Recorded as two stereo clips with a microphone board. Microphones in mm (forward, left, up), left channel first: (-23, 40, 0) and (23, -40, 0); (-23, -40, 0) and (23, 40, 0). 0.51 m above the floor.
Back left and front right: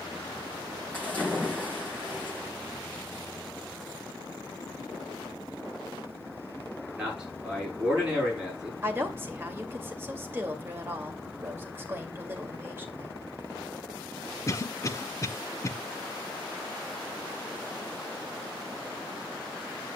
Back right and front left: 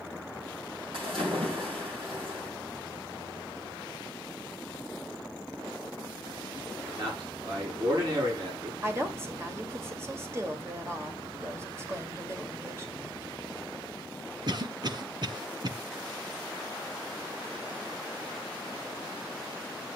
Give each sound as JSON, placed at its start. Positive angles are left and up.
{"t": 0.9, "sound": "a splash", "azimuth_deg": 45, "distance_m": 9.0}
{"t": 6.9, "sound": "a man speaking", "azimuth_deg": 20, "distance_m": 8.0}
{"t": 8.8, "sound": "a woman speaking", "azimuth_deg": 0, "distance_m": 2.0}
{"t": 14.5, "sound": "a cough", "azimuth_deg": 75, "distance_m": 1.1}